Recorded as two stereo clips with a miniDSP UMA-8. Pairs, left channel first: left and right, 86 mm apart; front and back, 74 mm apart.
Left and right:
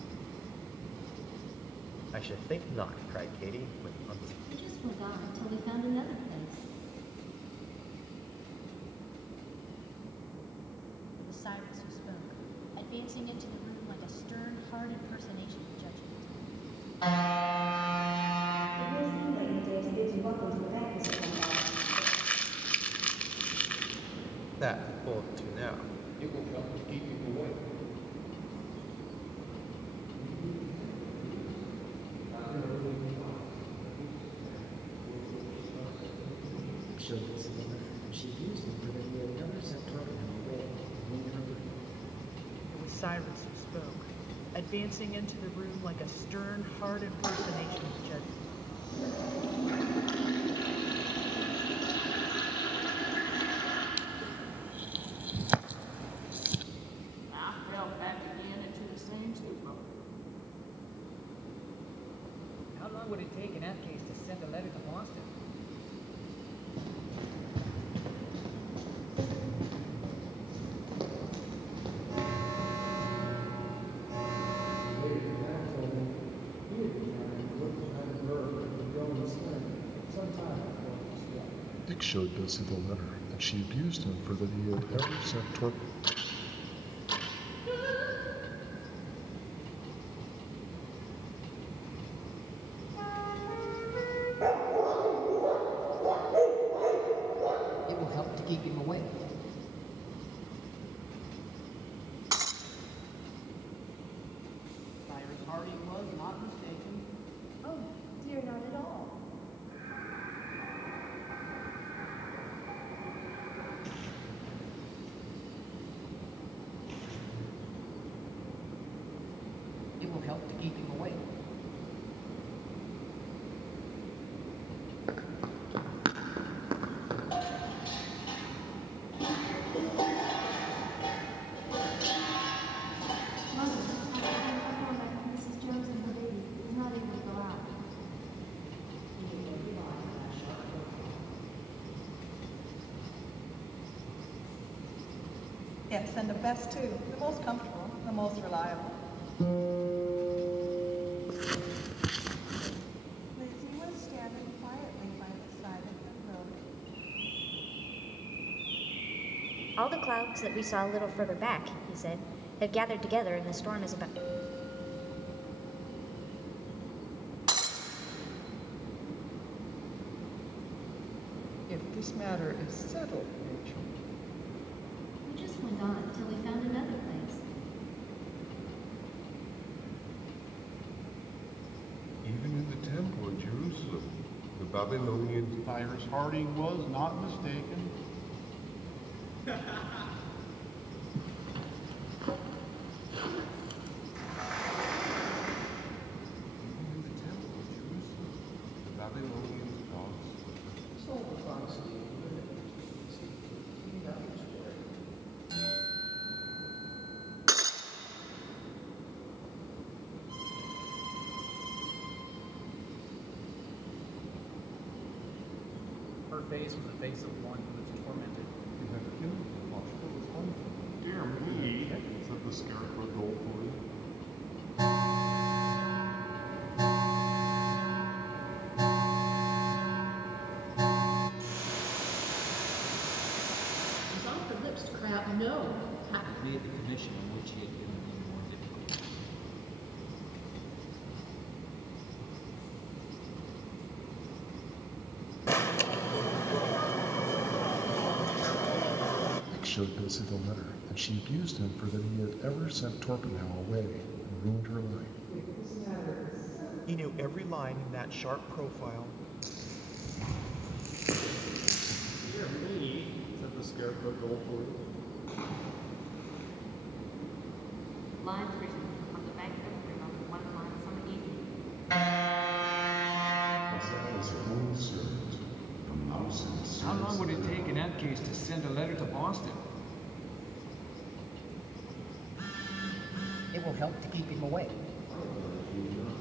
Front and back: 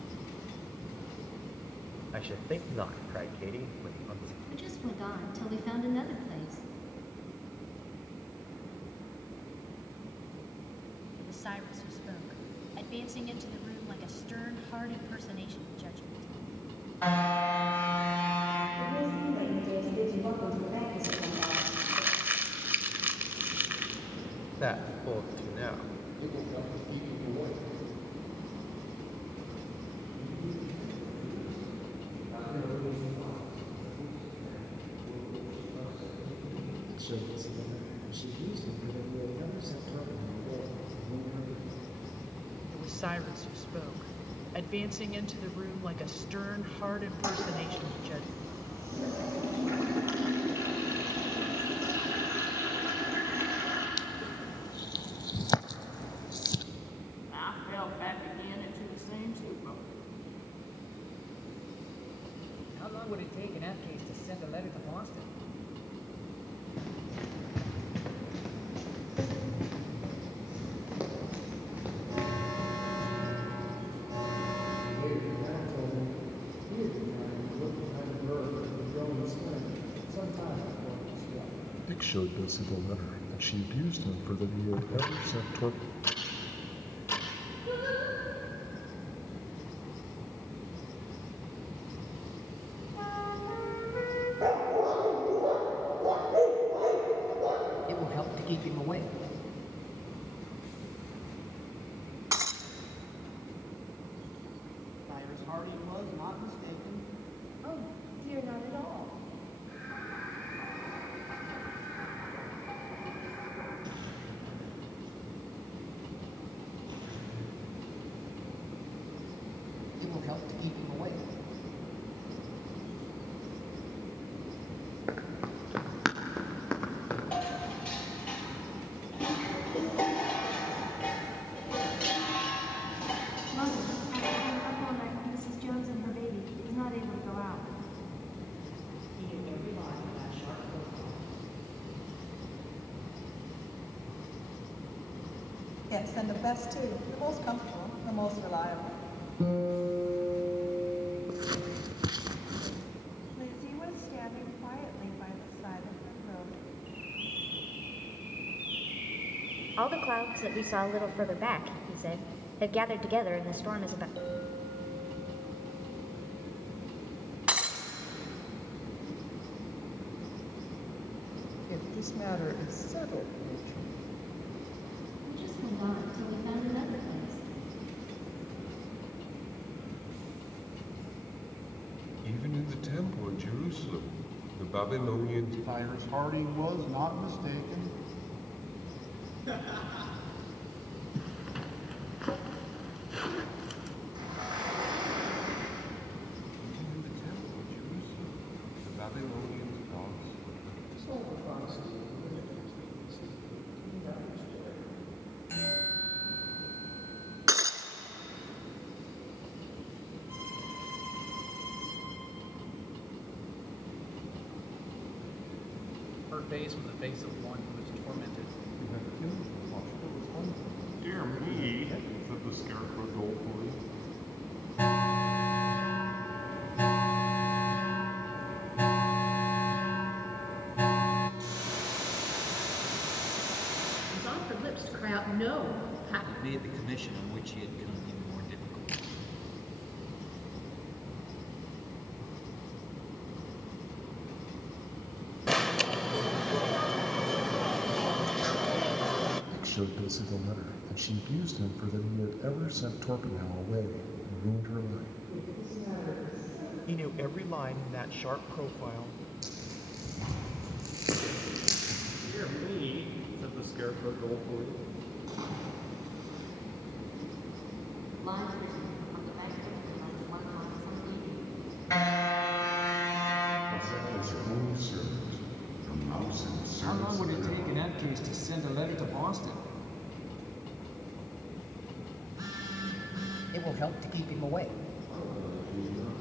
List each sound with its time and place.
2.1 s a man speaking: 150° left, 0.8 m
4.5 s a woman speaking: 90° right, 3 m
11.2 s a woman speaking: 90° left, 1.6 m
17.0 s a car horn: 65° left, 4.5 m
18.8 s a woman speaking: 135° right, 9.5 m
21.0 s crumpling: 145° left, 1.0 m
24.6 s a man speaking: straight ahead, 1.2 m
26.2 s a man speaking: 165° right, 6 m
30.1 s a man speaking: 125° right, 9.5 m
36.9 s a man speaking: 165° right, 5 m
42.7 s a woman speaking: 110° left, 0.9 m
47.2 s a toilet flushing: 125° left, 4.5 m
54.0 s crushing: 25° right, 0.6 m
57.3 s a woman speaking: 55° right, 3 m
62.8 s a man speaking: 35° left, 1.1 m
66.8 s running footsteps: 80° right, 5 m; by 73.1 s 120° right, 6 m
72.1 s an alarm: 140° right, 5.5 m
75.0 s a man speaking: 130° right, 9 m
81.9 s a man speaking: straight ahead, 1.0 m
84.7 s ticking: 55° left, 4 m
87.7 s singing: 170° right, 5 m
93.0 s a flute: 45° left, 2 m
94.4 s a dog barking: 145° right, 5 m
97.9 s a man speaking: 65° left, 2.5 m
102.3 s breaking glass: 135° right, 0.8 m
105.1 s a man speaking: 145° left, 2.5 m
107.6 s a woman speaking: 130° left, 1.8 m
109.7 s singing: 100° right, 9.5 m
113.8 s a splash: 175° left, 5.5 m
120.0 s a man speaking: 155° right, 2.5 m
125.1 s running footsteps: 130° right, 2 m; by 127.2 s 70° right, 4 m
127.3 s dishes clattering: 75° left, 5 m
133.5 s a woman speaking: 75° right, 3 m
139.2 s a man speaking: 105° right, 8.5 m
145.9 s a woman speaking: 10° left, 2.5 m
149.4 s a guitar: 130° left, 3 m
151.3 s scissors: 175° left, 1.0 m
153.4 s a woman speaking: 55° right, 2.5 m
156.9 s a bird: 110° right, 9 m
159.8 s a woman speaking: 175° left, 0.9 m
164.2 s a clink: 165° left, 4 m
167.5 s breaking glass: 110° right, 1.7 m
171.7 s a woman speaking: 15° left, 1.7 m
175.3 s a woman speaking: 175° left, 3 m
182.2 s a man speaking: 80° left, 1.4 m
185.7 s a man speaking: 160° left, 1.4 m
189.5 s laughter: 160° left, 4 m
191.2 s a zipper: 95° right, 1.6 m
194.2 s a sliding door: 170° right, 4 m
196.6 s a man speaking: 55° left, 2.5 m
200.9 s a man speaking: straight behind, 9.5 m
205.5 s a bell: 60° right, 1.6 m
207.5 s breaking glass: 135° right, 1.0 m
210.3 s a violin: 125° right, 5.5 m
216.3 s a man speaking: 110° right, 1.7 m
218.8 s a man speaking: 40° right, 1.9 m
221.0 s a man speaking: 120° right, 2.5 m
224.8 s an alarm: 60° right, 1.4 m
231.4 s a hiss: 150° right, 7.5 m
234.1 s a woman speaking: 110° right, 3.5 m
236.3 s a man speaking: 90° left, 2.5 m
238.9 s a camera shutter: 65° left, 2 m
245.5 s an alarm: 80° left, 0.6 m
249.5 s a man speaking: straight behind, 1.3 m
255.3 s a woman speaking: 170° left, 9.5 m
256.9 s a man speaking: 20° left, 1.0 m
259.4 s tearing paper: 145° right, 6.5 m
262.3 s a man speaking: 115° left, 3.5 m
265.3 s a splash: 155° left, 4 m
268.2 s a woman speaking: 170° right, 3.5 m
271.9 s a car horn: 45° left, 3 m
273.7 s a man speaking: 115° right, 5.5 m
276.8 s a man speaking: 165° left, 2 m
282.2 s a phone buzzing: 150° left, 4 m
283.5 s a man speaking: 40° right, 1.5 m
285.1 s a man speaking: 160° left, 5.5 m